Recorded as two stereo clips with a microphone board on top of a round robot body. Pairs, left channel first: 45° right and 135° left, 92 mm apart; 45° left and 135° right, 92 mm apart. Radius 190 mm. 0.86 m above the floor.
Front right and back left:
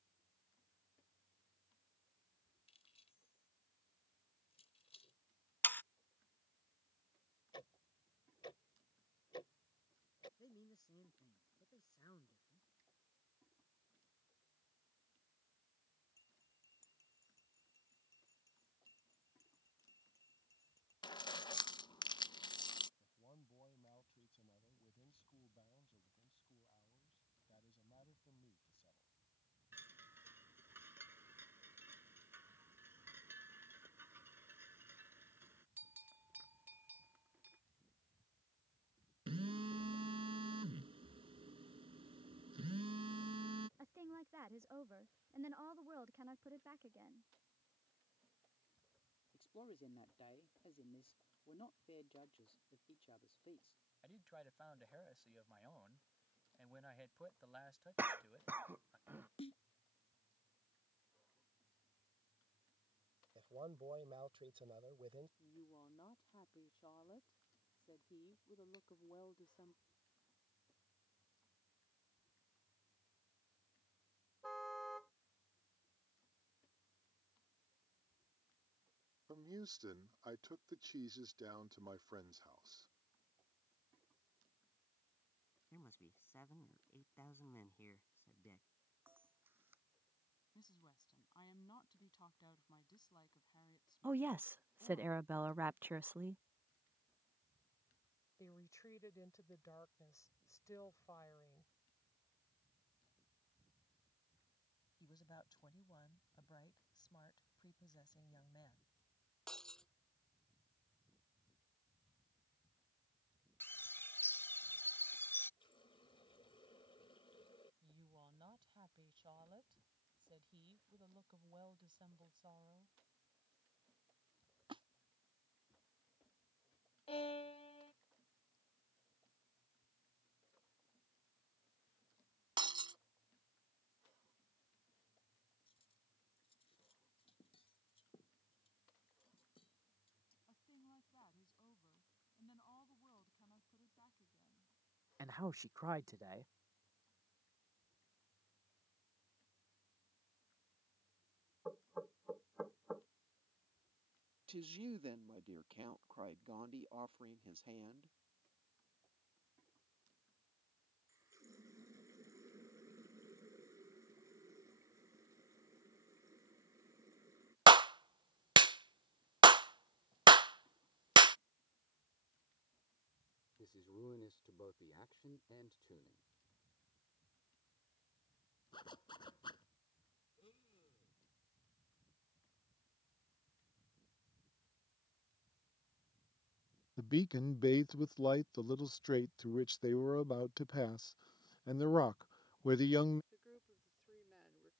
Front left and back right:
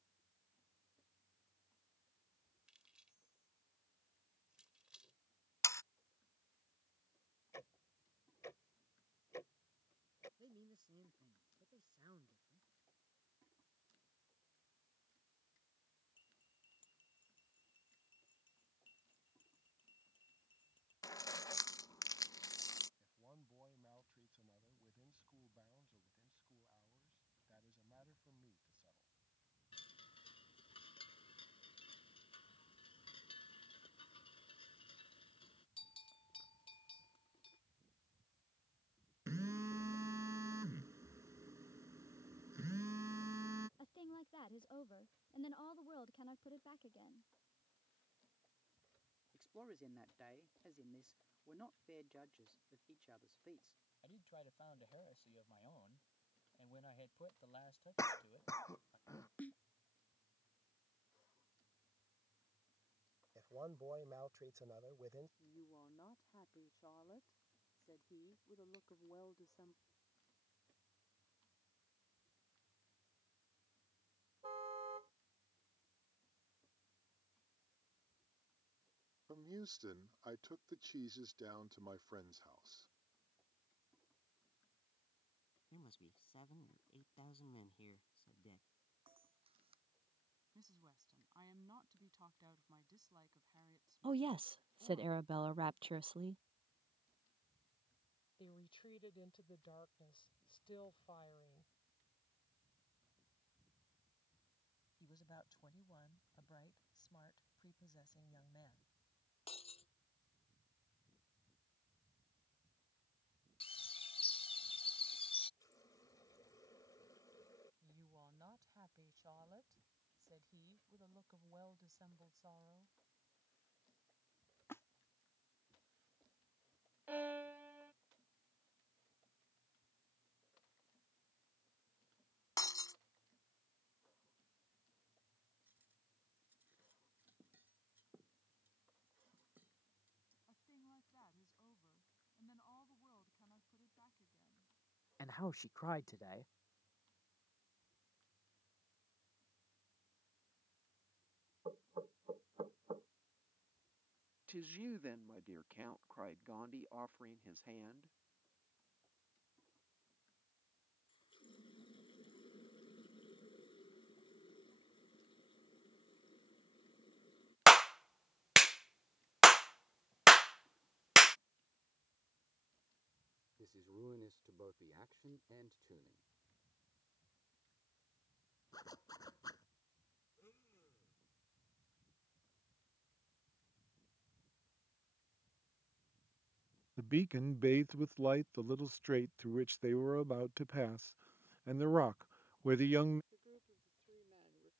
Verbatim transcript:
They mean the same thing, but they sound different. If one boy maltreats another within school bounds or within school hours, that is a matter for me to settle. A thing like that is over, and then all the world cannot put it back again. Explorers in that day, as in this, were not fair judges of each other's feats. I did try to found a heresy of my own, and when I had put the last touches to it... I... If one boy maltreats another within... You are not happy, Charlotte, said he, with a look of well-dissembled... From Euston, I took the cheeses down to my friend's house. There must be seven or eight thousand men here, said Dick. Missus Weston, I am not to be talked out of my dislike of Harriet's... Oh, yes, said Arabella rapturously. They retreated into the darkness, still firing. He was about twenty-one, a bright, smart, prepossessing young man. You are not happy, Charlotte, said he, with a look of well-dissembled sorrow. A thing like that is over, and then all the world cannot put it back again. And how she cried today. "'Tis you, then, my dear Count," cried Gondy, offering his hand. This is ruinous to both the action and tuning. The beacon bathed with light the little strait through which they were about to pass, and the rock where the young... The group of the three men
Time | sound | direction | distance
2.7 | keys jangling | 55° right | ?
5.6 | sawing | 10° left | ?
7.5 | ticking | 10° right | ?
10.4 | a man speaking | 90° right | ?
16.2 | cutlery clinking | 10° left | ?
21.0 | keys jangling | 5° right | ?
23.0 | a man speaking | 55° right | ?
29.7 | a chime | 70° left | ?
35.8 | a bell | 65° left | ?
39.3 | a phone buzzing | 165° left | ?
43.8 | a woman speaking | 75° left | ?
49.3 | a man speaking | 55° right | ?
54.0 | a man speaking | 50° left | ?
58.0 | a cough | 80° left | ?
59.4 | a snare drum | 30° right | ?
63.4 | a man speaking | 165° left | ?
65.4 | a woman speaking | 5° right | ?
68.7 | a finger snap | 90° right | ?
74.4 | a car horn | 130° right | ?
79.3 | a man speaking | straight behind | ?
85.7 | a man speaking | 25° left | ?
89.1 | a camera shutter | 155° right | ?
90.5 | a woman speaking | 85° right | ?
94.0 | a woman speaking | 155° right | ?
98.4 | a woman speaking | 15° left | ?
105.0 | a woman speaking | straight ahead | ?
109.5 | breaking glass | 40° left | ?
113.6 | a bird | 25° left | ?
115.6 | a running tap | 10° right | ?
117.8 | a woman speaking | 170° left | ?
124.7 | a splash | 110° left | ?
127.1 | a violin | 65° right | ?
132.6 | breaking glass | 100° left | ?
135.7 | cutlery clinking | 65° right | ?
140.5 | a woman speaking | 10° right | ?
145.2 | a man speaking | 90° left | ?
151.7 | knocking | 135° right | ?
154.5 | a woman speaking | 150° left | ?
161.1 | a running tap | 80° left | ?
167.7 | a clap | 140° left | ?
173.6 | a man speaking | 85° right | ?
178.7 | a zipper | 5° right | ?
180.4 | a blender | 20° right | ?
187.0 | a man speaking | 75° right | ?
193.3 | a woman speaking | 135° right | ?